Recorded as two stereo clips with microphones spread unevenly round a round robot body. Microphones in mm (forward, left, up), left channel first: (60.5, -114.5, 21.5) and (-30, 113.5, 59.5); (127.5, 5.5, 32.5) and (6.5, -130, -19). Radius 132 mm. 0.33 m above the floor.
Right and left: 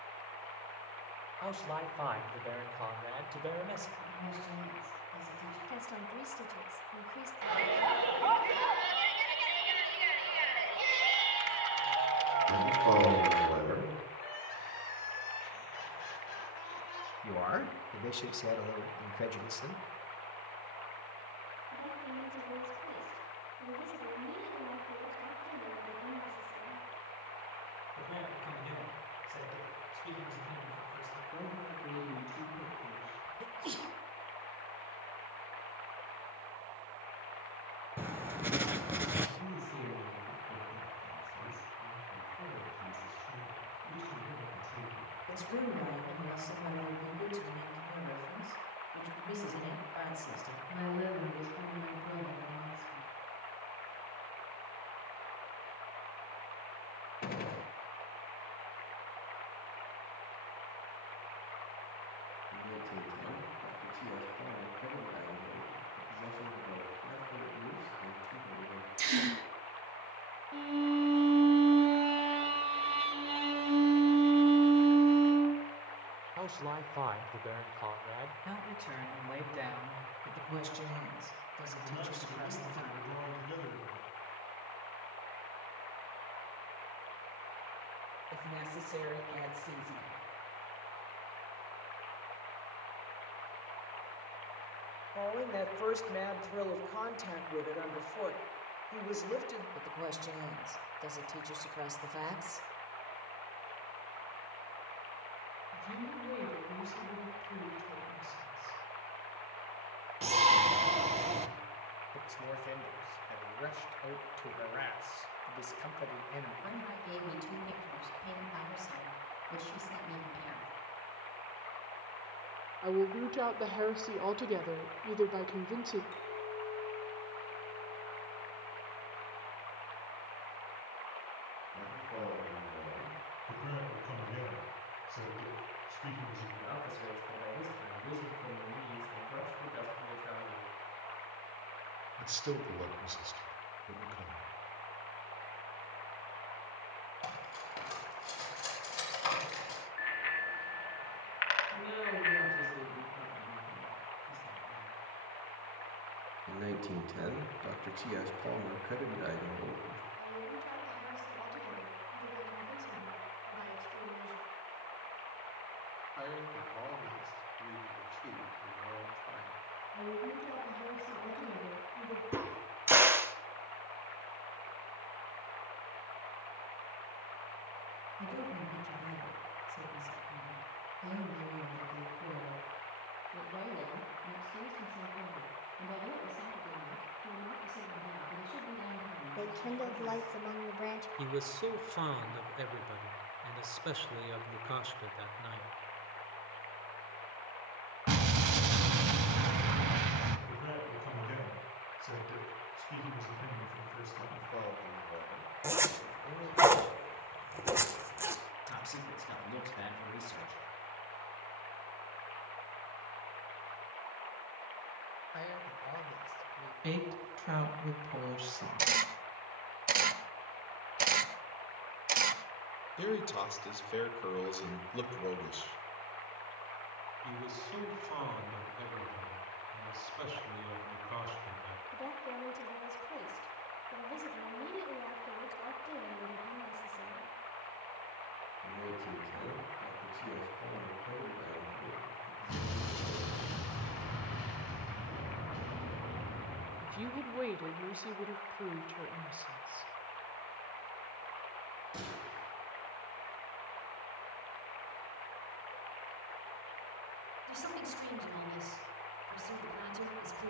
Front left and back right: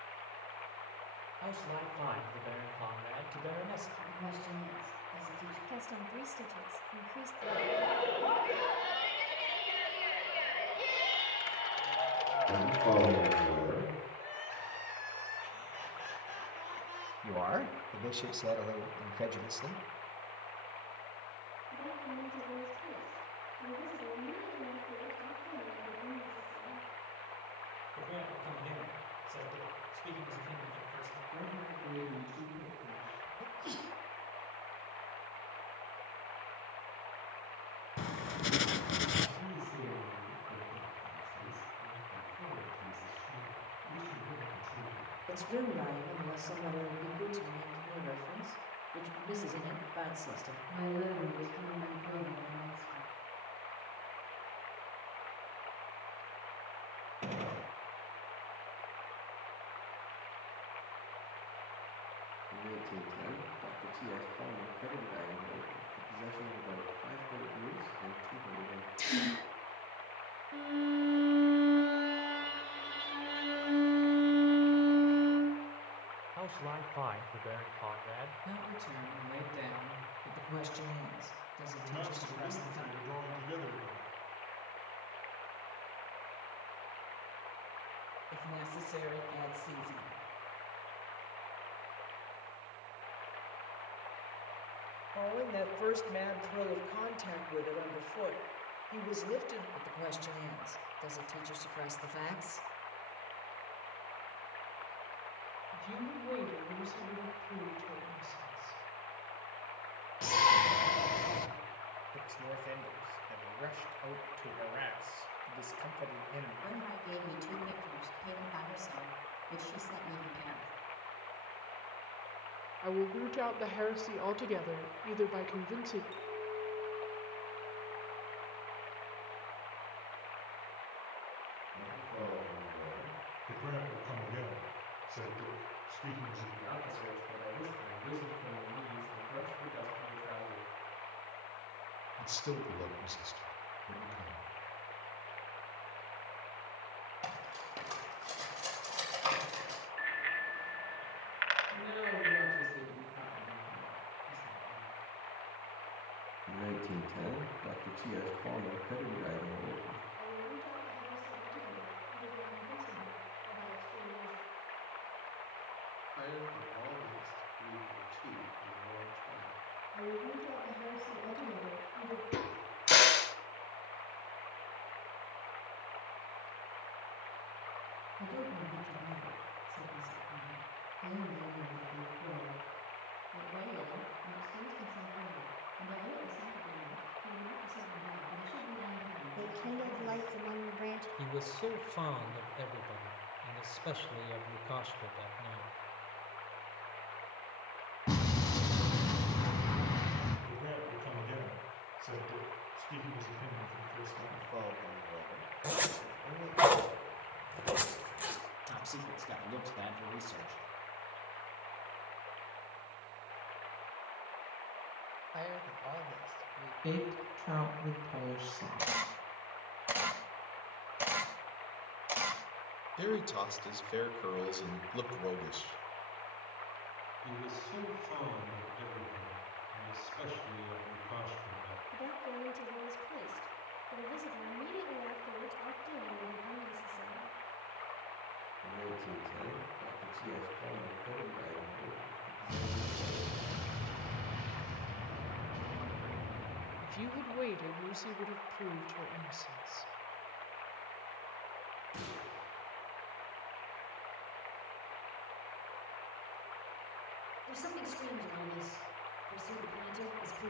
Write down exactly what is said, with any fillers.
How shall I find the Baron Conrad to Baroness Good question. It's easy to check. Cast on three stitches. Increase the... You are? The bishop said a little incredulously. That means it was placed. Your visitor immediately reported top demand would be necessary. The Baron coming in, said Dick, speaking his opinion for the first time. Don't let it be any too quick, Fish. Sincerely, the Dick Francis, I prefer Francis Stewart. Used to work at the Tribune. It's Rimroud, unless somebody would be good to me and give me a reference. Which Missus Innet, bad sister. My letter was from my brother at Oxford. Note to the town, Doctor T S Palmer credited Idaho with the possession of about five hundred moose and two hundred elk. How shall I find the Baron Conrad? Count returned and waved down, but the question is, does he teach us to pass the time with all deliberately? If necessary, add seasoning. Following that first mad thrill of contact with it underfoot, he was lifted. But the question is, does it teach us to press the facts? If you had waited, Lucy would have proved her innocence. Dick's North Enders, having rushed out to harass the discomfited enemy. Runright gave me two pictures painted by herself, which she sent me from Paris. I will root out the heresy altogether, either by convincing... Number twelve, my lord. The Chronicle come again, said Dick, speaking his opinion. The officers had by this time risen from their knees and brushed the dust from their trousers. It's still the lucky sister. Let me come. Now what is it you come to hear, President? In nineteen ten, Doctor T S Palmer credited Idaho with... I will root out the heresy altogether, either by convincing her or by extreme measure. I hope that all this will be achieved in your own time. I will root out the heresy altogether, either... I don't know much about it, said Missus Palmer. I only know that they quarreled. That Raylo went seriously self-righteous, and although it was sacrilege, he would like to see them die, but it should be done at home. They kindled lights among the branches. He was so fond of everybody, and especially of Lukashka that night. The Grant will come again, said Dick, speaking his opinion for the first time. Number twelve in my letter. Is only... Top secret stuff looks bad for research. Higher than all this. We baked trout with Polish sauce. Barry tossed his fair curls and looked roguish. He was so fond of everybody, and especially of Lukashka that... The death guarantee was placed, but a visitor immediately afterwards barked in and made it unnecessary. In nineteen ten, Doctor T S Palmer credited Idaho with the possession. If you had waited, Lucy would have proved her innocence. There's something strange about this. Proceed the planter is pleased.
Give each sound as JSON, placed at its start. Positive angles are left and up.
{"t": 1.4, "sound": "a man speaking", "azimuth_deg": -155, "distance_m": 2.5}
{"t": 4.0, "sound": "a woman speaking", "azimuth_deg": -65, "distance_m": 8.5}
{"t": 5.7, "sound": "a woman speaking", "azimuth_deg": -95, "distance_m": 2.5}
{"t": 7.4, "sound": "a shout", "azimuth_deg": 125, "distance_m": 8.5}
{"t": 12.5, "sound": "a man speaking", "azimuth_deg": 115, "distance_m": 5.5}
{"t": 14.2, "sound": "crying", "azimuth_deg": -80, "distance_m": 3.5}
{"t": 17.2, "sound": "a man speaking", "azimuth_deg": -80, "distance_m": 1.8}
{"t": 21.7, "sound": "a woman speaking", "azimuth_deg": 130, "distance_m": 5.5}
{"t": 28.0, "sound": "a man speaking", "azimuth_deg": -80, "distance_m": 9.5}
{"t": 31.3, "sound": "a woman speaking", "azimuth_deg": -135, "distance_m": 4.5}
{"t": 33.4, "sound": "a sneeze", "azimuth_deg": -175, "distance_m": 1.2}
{"t": 38.0, "sound": "writing", "azimuth_deg": 30, "distance_m": 0.9}
{"t": 39.4, "sound": "a woman speaking", "azimuth_deg": -135, "distance_m": 9.0}
{"t": 45.3, "sound": "a woman speaking", "azimuth_deg": -65, "distance_m": 5.0}
{"t": 50.7, "sound": "a woman speaking", "azimuth_deg": -110, "distance_m": 7.5}
{"t": 57.2, "sound": "a gunshot", "azimuth_deg": -105, "distance_m": 0.6}
{"t": 62.5, "sound": "a man speaking", "azimuth_deg": -50, "distance_m": 4.0}
{"t": 69.0, "sound": "a gasp", "azimuth_deg": 105, "distance_m": 3.5}
{"t": 70.5, "sound": "a violin", "azimuth_deg": 180, "distance_m": 1.2}
{"t": 76.4, "sound": "a man speaking", "azimuth_deg": -175, "distance_m": 0.9}
{"t": 78.5, "sound": "a man speaking", "azimuth_deg": -160, "distance_m": 3.0}
{"t": 80.2, "sound": "a woman speaking", "azimuth_deg": 85, "distance_m": 3.5}
{"t": 81.8, "sound": "a man speaking", "azimuth_deg": -55, "distance_m": 5.0}
{"t": 88.3, "sound": "a woman speaking", "azimuth_deg": 65, "distance_m": 2.0}
{"t": 95.2, "sound": "a woman speaking", "azimuth_deg": -5, "distance_m": 1.9}
{"t": 99.8, "sound": "a woman speaking", "azimuth_deg": 35, "distance_m": 1.6}
{"t": 105.7, "sound": "a woman speaking", "azimuth_deg": -15, "distance_m": 9.0}
{"t": 110.2, "sound": "a shout", "azimuth_deg": 60, "distance_m": 1.1}
{"t": 112.1, "sound": "a man speaking", "azimuth_deg": -110, "distance_m": 1.9}
{"t": 116.6, "sound": "a woman speaking", "azimuth_deg": -35, "distance_m": 5.0}
{"t": 122.8, "sound": "a woman speaking", "azimuth_deg": 180, "distance_m": 0.8}
{"t": 126.1, "sound": "a clink", "azimuth_deg": -115, "distance_m": 5.5}
{"t": 131.7, "sound": "a man speaking", "azimuth_deg": -140, "distance_m": 9.0}
{"t": 133.5, "sound": "a man speaking", "azimuth_deg": -65, "distance_m": 5.5}
{"t": 136.6, "sound": "a man speaking", "azimuth_deg": -110, "distance_m": 6.5}
{"t": 142.2, "sound": "a man speaking", "azimuth_deg": 80, "distance_m": 1.7}
{"t": 147.2, "sound": "cutlery clinking", "azimuth_deg": -80, "distance_m": 6.0}
{"t": 150.0, "sound": "a bicycle bell", "azimuth_deg": -120, "distance_m": 3.0}
{"t": 151.7, "sound": "a woman speaking", "azimuth_deg": -110, "distance_m": 9.0}
{"t": 156.5, "sound": "a man speaking", "azimuth_deg": 155, "distance_m": 2.0}
{"t": 160.2, "sound": "a woman speaking", "azimuth_deg": 125, "distance_m": 6.0}
{"t": 166.2, "sound": "a man speaking", "azimuth_deg": 20, "distance_m": 4.0}
{"t": 169.9, "sound": "a woman speaking", "azimuth_deg": -5, "distance_m": 7.0}
{"t": 172.3, "sound": "a crack", "azimuth_deg": 25, "distance_m": 0.9}
{"t": 178.2, "sound": "a woman speaking", "azimuth_deg": 175, "distance_m": 9.0}
{"t": 183.3, "sound": "a woman speaking", "azimuth_deg": -140, "distance_m": 3.5}
{"t": 189.4, "sound": "a woman speaking", "azimuth_deg": -135, "distance_m": 1.6}
{"t": 191.2, "sound": "a man speaking", "azimuth_deg": 120, "distance_m": 1.0}
{"t": 198.1, "sound": "an explosion", "azimuth_deg": 130, "distance_m": 1.1}
{"t": 200.5, "sound": "a man speaking", "azimuth_deg": -90, "distance_m": 8.0}
{"t": 204.2, "sound": "a man speaking", "azimuth_deg": -105, "distance_m": 2.0}
{"t": 205.6, "sound": "a zipper", "azimuth_deg": -160, "distance_m": 1.2}
{"t": 208.7, "sound": "a man speaking", "azimuth_deg": -80, "distance_m": 4.5}
{"t": 215.3, "sound": "a man speaking", "azimuth_deg": -80, "distance_m": 1.7}
{"t": 216.8, "sound": "a woman speaking", "azimuth_deg": 160, "distance_m": 2.5}
{"t": 218.8, "sound": "a camera shutter", "azimuth_deg": 170, "distance_m": 0.7}
{"t": 223.0, "sound": "a man speaking", "azimuth_deg": -20, "distance_m": 1.7}
{"t": 227.2, "sound": "a man speaking", "azimuth_deg": 95, "distance_m": 4.5}
{"t": 231.9, "sound": "a woman speaking", "azimuth_deg": 5, "distance_m": 2.5}
{"t": 238.6, "sound": "a man speaking", "azimuth_deg": -60, "distance_m": 7.5}
{"t": 242.5, "sound": "an explosion", "azimuth_deg": -95, "distance_m": 5.0}
{"t": 246.8, "sound": "a woman speaking", "azimuth_deg": 15, "distance_m": 0.9}
{"t": 251.9, "sound": "a gunshot", "azimuth_deg": -175, "distance_m": 7.5}
{"t": 257.5, "sound": "a woman speaking", "azimuth_deg": 105, "distance_m": 5.0}